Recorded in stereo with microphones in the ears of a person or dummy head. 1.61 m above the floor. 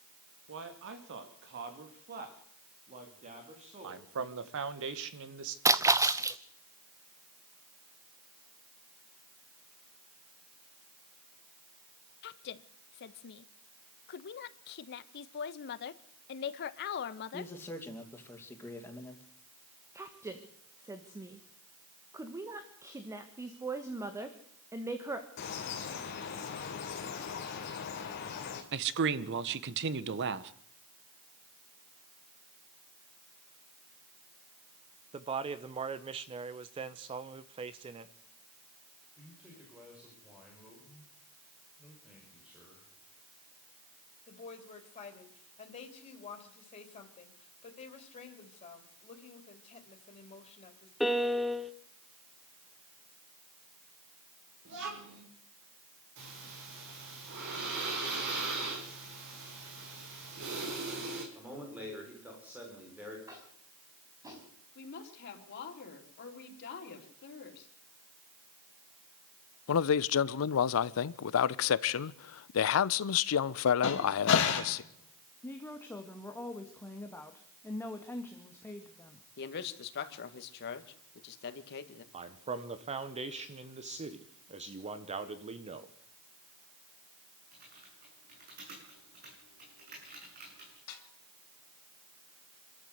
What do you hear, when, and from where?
0.5 s a man speaking: 70° right (ahead or behind), 2.5 m; by 4.0 s 30° right (ahead or behind), 3.5 m
3.8 s a man speaking: 70° right (ahead or behind), 1.5 m
5.7 s a splash: 15° right (ahead or behind), 0.6 m
12.2 s a woman speaking: 55° left (ahead or behind), 1.2 m
17.3 s a man speaking: 10° left (ahead or behind), 2.5 m
19.9 s a woman speaking: 15° right (ahead or behind), 1.4 m
25.4 s a bird: 55° left (ahead or behind), 3.5 m
28.7 s a man speaking: 55° right (ahead or behind), 1.3 m
35.1 s a man speaking: 30° right (ahead or behind), 0.7 m
39.2 s a man speaking: 5° right (ahead or behind), 6 m
44.3 s a woman speaking: 35° left (ahead or behind), 3.5 m
51.0 s a piano: centre (ahead or behind), 1.1 m
54.6 s a child speaking: 65° right (ahead or behind), 5 m
56.2 s breathing: 65° right (ahead or behind), 4 m
61.4 s a man speaking: 10° right (ahead or behind), 6.5 m
63.3 s tapping: 20° right (ahead or behind), 5 m
64.8 s a woman speaking: 55° left (ahead or behind), 3.5 m
69.7 s a man speaking: 70° left (ahead or behind), 0.9 m
73.8 s a cupboard door: 65° left (ahead or behind), 3 m
75.4 s a woman speaking: 10° left (ahead or behind), 1.8 m
79.4 s a man speaking: 55° left (ahead or behind), 2.0 m
82.1 s a man speaking: 35° right (ahead or behind), 1.3 m
87.5 s typing on a keyboard: 50° right (ahead or behind), 7.5 m
90.9 s a snare drum: 75° left (ahead or behind), 4.5 m